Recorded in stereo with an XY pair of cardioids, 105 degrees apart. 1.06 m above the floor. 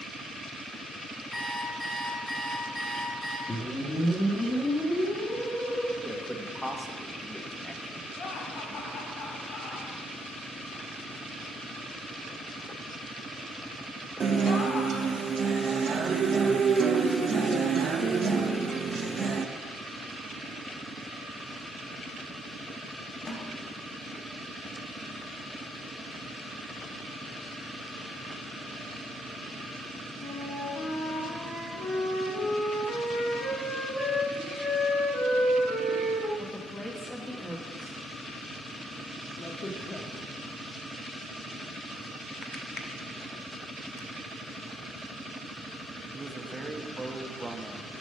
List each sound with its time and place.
1.3 s an alarm clock: 10° left, 2.0 m
3.5 s a whoosh: 30° left, 1.5 m
6.0 s a man speaking: 5° left, 1.4 m
8.2 s laughter: 65° left, 2.5 m
14.2 s a guitar: 50° right, 0.8 m
23.3 s a snare drum: 45° left, 1.9 m
30.2 s a flute: 60° left, 2.5 m
36.4 s a woman speaking: 10° left, 1.3 m
39.4 s a crack: 40° left, 1.2 m
46.1 s a man speaking: 30° right, 1.1 m